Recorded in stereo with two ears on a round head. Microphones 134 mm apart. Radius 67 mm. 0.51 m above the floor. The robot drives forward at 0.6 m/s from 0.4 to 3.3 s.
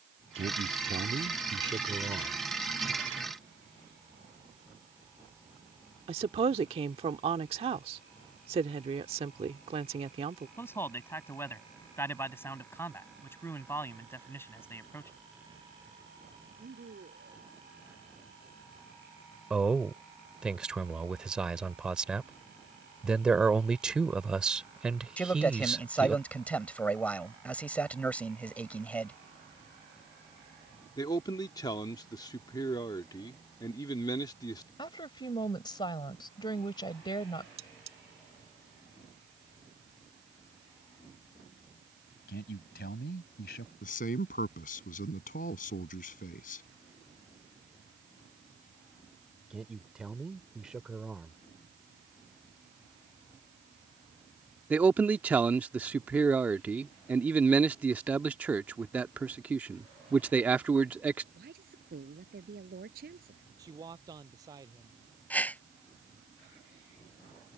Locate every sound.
0.3 s a man speaking: 40° right (ahead or behind); by 2.5 s 20° right (ahead or behind)
6.1 s a woman speaking: 40° right (ahead or behind)
10.6 s a man speaking: 15° left (ahead or behind)
16.6 s a woman speaking: 70° right (ahead or behind)
19.5 s a man speaking: 5° right (ahead or behind)
25.2 s a man speaking: 10° left (ahead or behind)
31.0 s a man speaking: 25° left (ahead or behind)
34.8 s a woman speaking: 30° left (ahead or behind)
37.6 s cutlery clinking: 45° right (ahead or behind)
42.3 s a man speaking: 75° left (ahead or behind)
43.8 s a man speaking: 60° left (ahead or behind)
49.5 s a man speaking: 5° right (ahead or behind)
54.7 s a man speaking: 10° right (ahead or behind)
61.3 s a woman speaking: 70° right (ahead or behind)
63.6 s a man speaking: 25° right (ahead or behind)
65.3 s a whoosh: 10° left (ahead or behind)